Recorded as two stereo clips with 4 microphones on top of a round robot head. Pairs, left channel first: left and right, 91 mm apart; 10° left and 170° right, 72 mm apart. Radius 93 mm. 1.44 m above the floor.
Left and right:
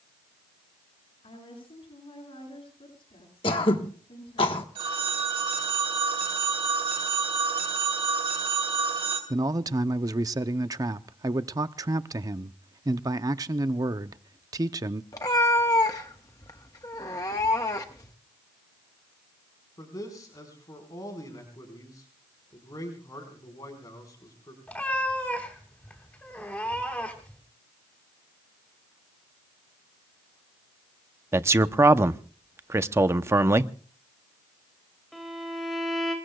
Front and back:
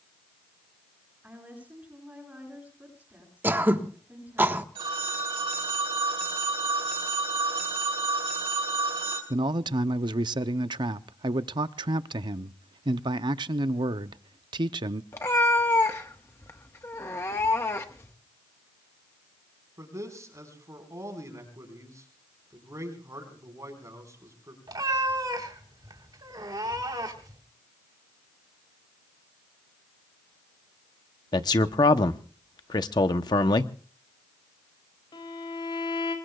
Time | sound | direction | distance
1.2 | a woman speaking | 120° left | 7.5 m
3.4 | throat clearing | 130° left | 1.3 m
4.8 | a phone ringing | 135° right | 3 m
9.3 | a man speaking | 145° right | 0.6 m
15.1 | a cat meowing | 50° left | 1.0 m
19.8 | a man speaking | 145° left | 4.5 m
24.7 | a cat meowing | 165° left | 3 m
31.3 | a man speaking | 25° right | 0.7 m
35.1 | a violin | straight ahead | 4 m